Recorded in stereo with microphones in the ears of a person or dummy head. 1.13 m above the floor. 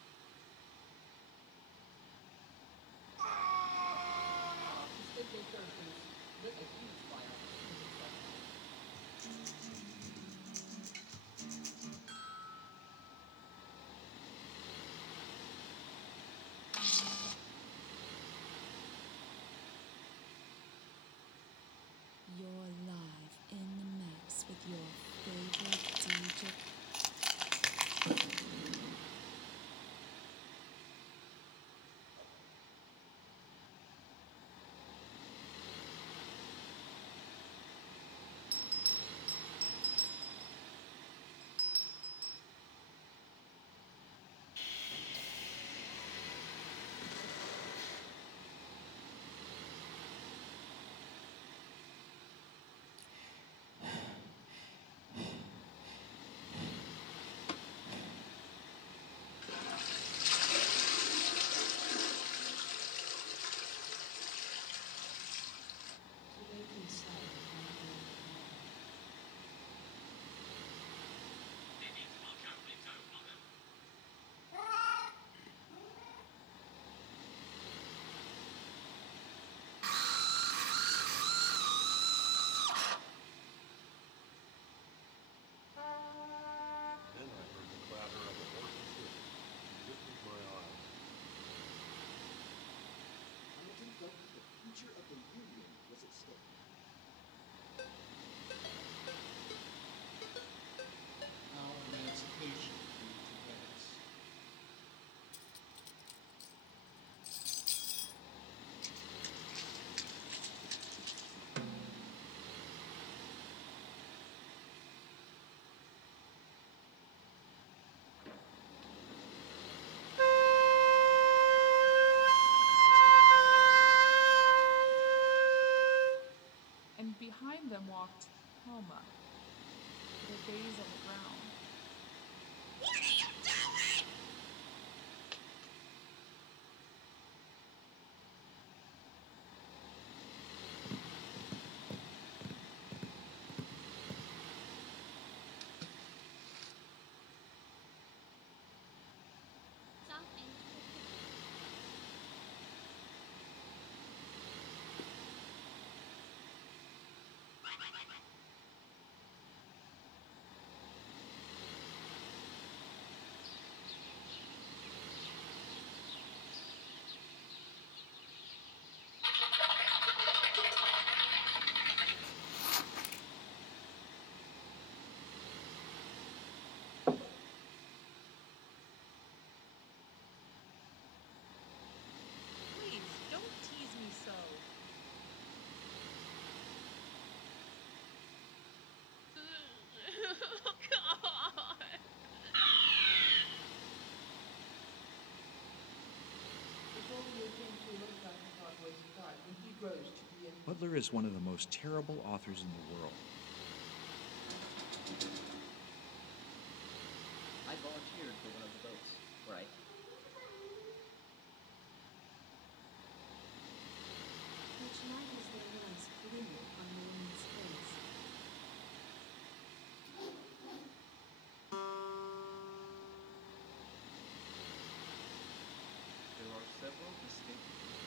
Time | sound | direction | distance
3.2 | a scream | 40° right (ahead or behind) | 1.4 m
5.0 | a man speaking | 35° right (ahead or behind) | 5 m
8.9 | a guitar | 55° right (ahead or behind) | 3.5 m
12.1 | a chime | 80° right | 10 m
16.7 | a camera shutter | 5° left (ahead or behind) | 1.5 m
22.3 | a woman speaking | 25° right (ahead or behind) | 0.7 m
25.5 | crushing | 5° right (ahead or behind) | 1.4 m
28.1 | a sliding door | 50° right (ahead or behind) | 1.8 m
32.2 | a whoosh | 70° right (ahead or behind) | 5 m
38.5 | a bell | 5° right (ahead or behind) | 0.8 m
44.6 | sawing | 20° left (ahead or behind) | 10 m
47.0 | an explosion | 55° left (ahead or behind) | 1.1 m
53.0 | breathing | 40° right (ahead or behind) | 3.5 m
57.5 | a pop | 25° left (ahead or behind) | 0.8 m
59.4 | a toilet flushing | 40° left (ahead or behind) | 1.1 m
66.3 | a woman speaking | 45° left (ahead or behind) | 6 m
71.8 | whispering | 10° left (ahead or behind) | 4 m
74.5 | a cat meowing | 45° left (ahead or behind) | 1.0 m
79.8 | a scream | 55° right (ahead or behind) | 1.9 m
85.8 | a trumpet | 35° left (ahead or behind) | 5 m
87.1 | a man speaking | 25° right (ahead or behind) | 4.5 m
93.5 | a man speaking | 50° left (ahead or behind) | 3 m
97.8 | a ringtone | 65° left (ahead or behind) | 1.9 m
101.5 | a man speaking | 40° right (ahead or behind) | 8 m
105.3 | cutlery clinking | 45° left (ahead or behind) | 0.7 m
108.8 | running footsteps | 20° left (ahead or behind) | 4 m
111.6 | a snare drum | 55° right (ahead or behind) | 0.9 m
118.2 | a sliding door | centre (ahead or behind) | 6.5 m
120.2 | a flute | 80° right | 0.6 m
127.0 | a woman speaking | 20° left (ahead or behind) | 1.4 m
132.8 | a shout | 55° right (ahead or behind) | 2 m
135.3 | a dropped coin | 5° right (ahead or behind) | 1.3 m
140.8 | tapping | 5° right (ahead or behind) | 2 m
145.6 | a splash | 60° right (ahead or behind) | 1.5 m
150.0 | a woman speaking | 5° right (ahead or behind) | 2.5 m
155.0 | a zipper | 50° left (ahead or behind) | 1.1 m
157.6 | a bird | 60° left (ahead or behind) | 1.2 m
163.4 | a bird | 40° left (ahead or behind) | 4 m
169.2 | typing on a keyboard | 15° left (ahead or behind) | 2.5 m
172.2 | a zipper | 45° left (ahead or behind) | 1.2 m
177.1 | knocking | 10° right (ahead or behind) | 0.8 m
182.7 | a woman speaking | 70° left (ahead or behind) | 1.1 m
189.4 | crying | 5° right (ahead or behind) | 0.6 m
192.5 | a fire alarm | 15° right (ahead or behind) | 1.6 m
196.9 | a woman speaking | 10° right (ahead or behind) | 7.5 m
200.7 | a man speaking | 45° left (ahead or behind) | 0.7 m
204.3 | knocking | 65° right (ahead or behind) | 3 m
207.7 | a man speaking | 10° left (ahead or behind) | 2 m
209.8 | singing | 85° right | 8 m
214.8 | a woman speaking | 60° right (ahead or behind) | 3.5 m
220.1 | a whoosh | 30° left (ahead or behind) | 4 m
221.7 | a guitar | 80° left | 0.7 m
226.4 | a man speaking | 10° right (ahead or behind) | 1.9 m